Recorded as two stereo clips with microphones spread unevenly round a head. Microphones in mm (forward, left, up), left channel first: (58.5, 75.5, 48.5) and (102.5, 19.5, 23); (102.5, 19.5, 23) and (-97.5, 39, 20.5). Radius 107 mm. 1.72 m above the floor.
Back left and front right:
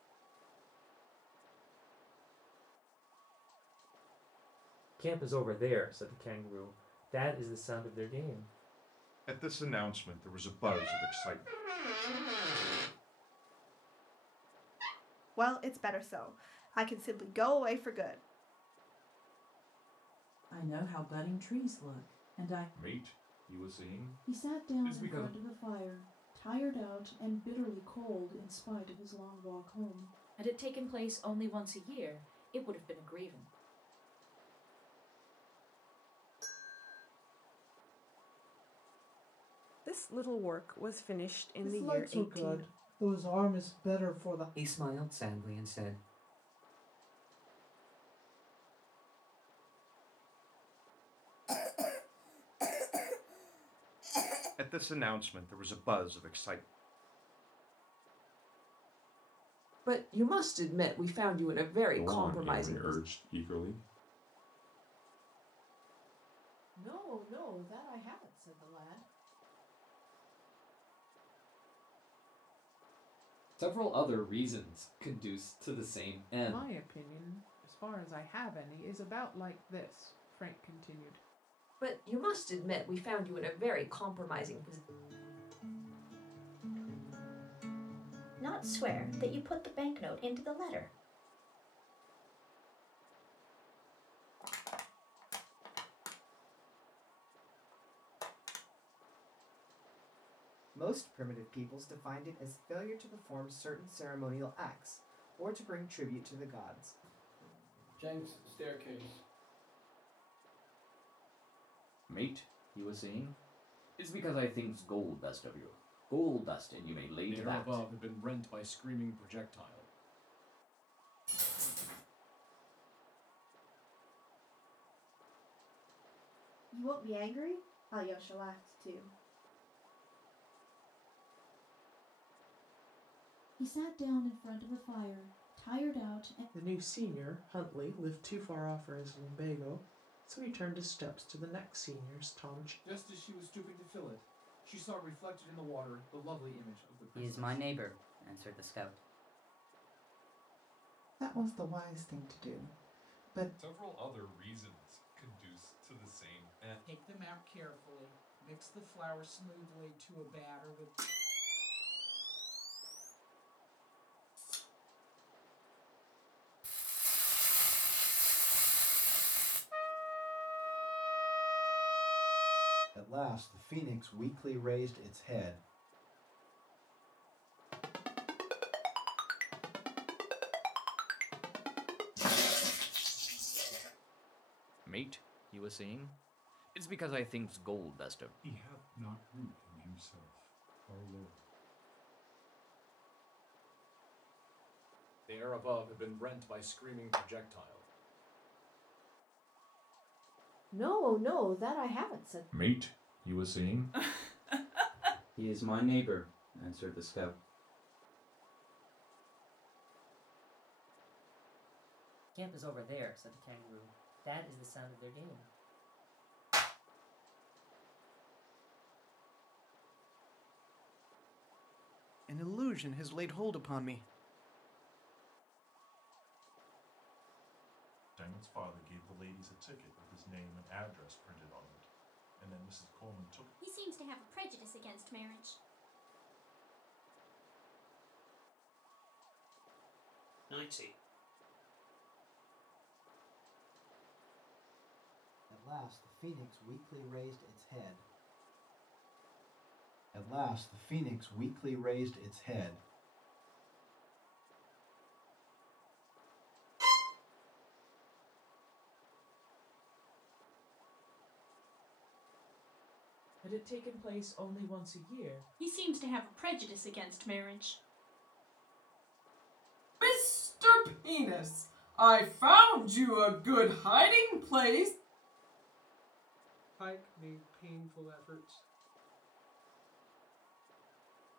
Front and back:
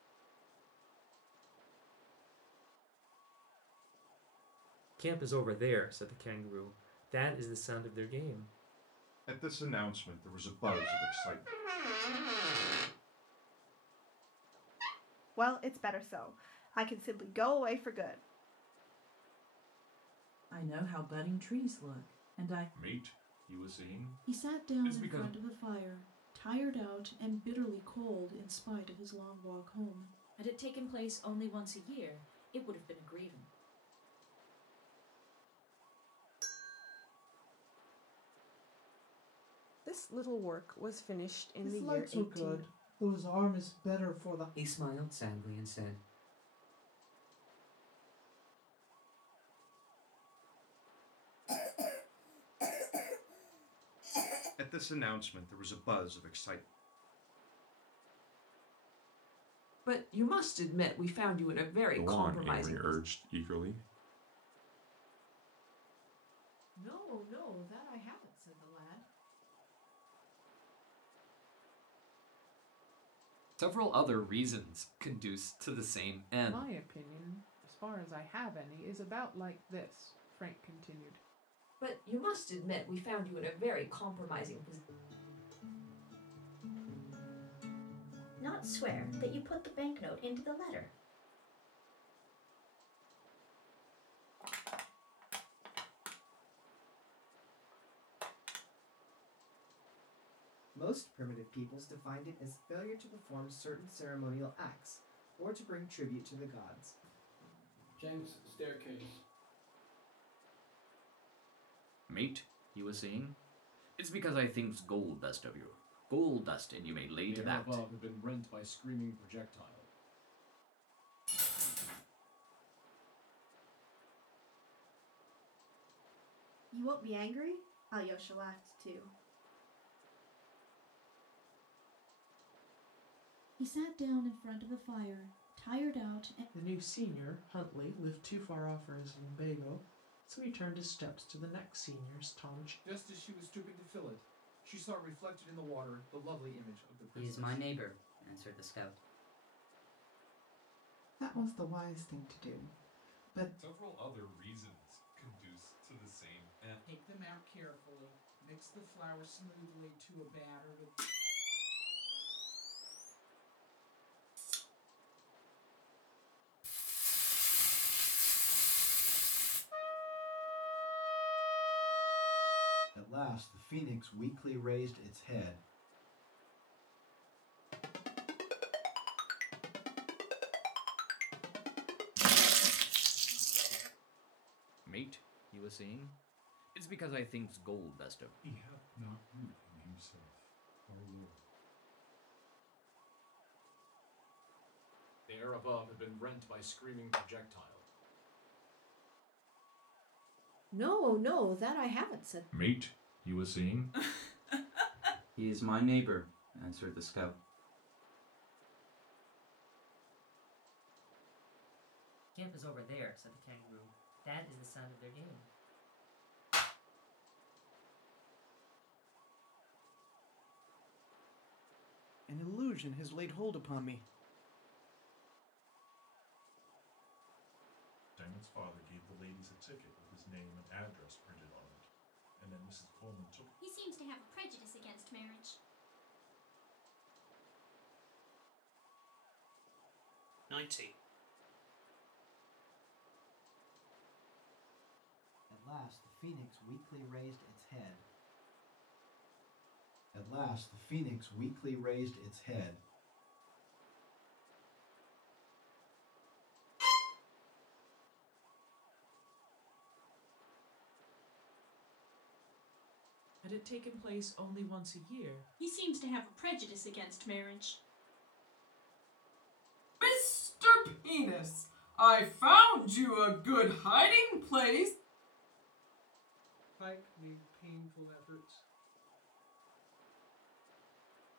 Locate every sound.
5.0 s a man speaking: 145° right, 0.6 m
9.3 s a man speaking: 60° left, 1.0 m
10.6 s a squeak: 130° right, 0.6 m
15.4 s a woman speaking: 75° left, 0.6 m
20.5 s a woman speaking: 95° left, 1.1 m
22.8 s a man speaking: 160° left, 1.2 m
24.3 s a woman speaking: 170° left, 0.9 m
30.4 s a woman speaking: 20° left, 2 m
36.4 s a bell: 140° right, 0.8 m
39.9 s a woman speaking: 70° left, 0.6 m
41.6 s a woman speaking: 65° left, 1.0 m
44.5 s a man speaking: 20° left, 2.5 m
51.5 s a cough: 45° left, 0.9 m
54.6 s a man speaking: 25° left, 1.0 m
59.9 s a woman speaking: 10° right, 1.0 m
62.0 s a man speaking: 145° left, 0.6 m
66.8 s a woman speaking: 25° right, 1.2 m
73.6 s a man speaking: 175° left, 0.7 m
76.5 s a woman speaking: 100° left, 0.6 m
81.8 s a woman speaking: 50° left, 1.7 m
84.9 s a guitar: 50° left, 1.9 m
88.4 s a woman speaking: 35° left, 2.5 m
94.4 s crushing: 90° left, 0.9 m
100.8 s a man speaking: 30° left, 1.7 m
107.0 s footsteps: 10° right, 2.5 m; by 109.2 s 90° left, 1.8 m
112.1 s a man speaking: 170° left, 0.8 m
117.3 s a man speaking: 40° left, 1.5 m
121.3 s a dropped coin: 90° right, 1.2 m
126.7 s a woman speaking: 170° left, 0.9 m
133.6 s a woman speaking: 140° left, 1.6 m
136.5 s a woman speaking: 5° left, 1.7 m
142.8 s a man speaking: 130° left, 1.2 m
147.2 s a man speaking: 20° left, 1.4 m
151.2 s a woman speaking: 10° right, 2 m
153.6 s a man speaking: 30° left, 2.5 m
156.9 s a woman speaking: 30° left, 2.5 m
161.0 s a camera shutter: straight ahead, 1.0 m
164.4 s a pop: 145° left, 0.7 m
166.6 s frying: 25° left, 3 m
169.7 s a trumpet: 60° left, 1.8 m
172.9 s a man speaking: 5° right, 2 m
177.7 s a ringtone: 35° left, 0.8 m
182.2 s a crack: 170° left, 0.6 m
184.9 s a man speaking: 35° left, 0.6 m
188.4 s a man speaking: 35° left, 2.5 m
195.3 s a man speaking: 5° left, 2 m
197.1 s a clap: 15° right, 0.6 m
200.7 s a woman speaking: 145° right, 0.6 m
202.5 s a man speaking: 25° right, 1.0 m
203.9 s a giggle: 25° left, 1.0 m
205.4 s a man speaking: 175° left, 1.0 m
212.3 s a man speaking: 10° right, 1.7 m
216.5 s a clap: 5° right, 2.0 m
222.3 s a man speaking: 50° left, 0.6 m
228.2 s a man speaking: 30° left, 2.5 m
233.6 s a woman speaking: 15° left, 1.1 m
240.5 s a man speaking: 160° left, 0.6 m
245.5 s a man speaking: 15° right, 1.6 m
250.1 s a man speaking: 30° left, 2.5 m
256.8 s a violin: 5° right, 1.3 m
263.4 s a woman speaking: 170° right, 1.1 m
265.6 s a woman speaking: 25° left, 2 m
270.0 s a shout: 15° right, 2.0 m
276.8 s a woman speaking: 35° left, 2.5 m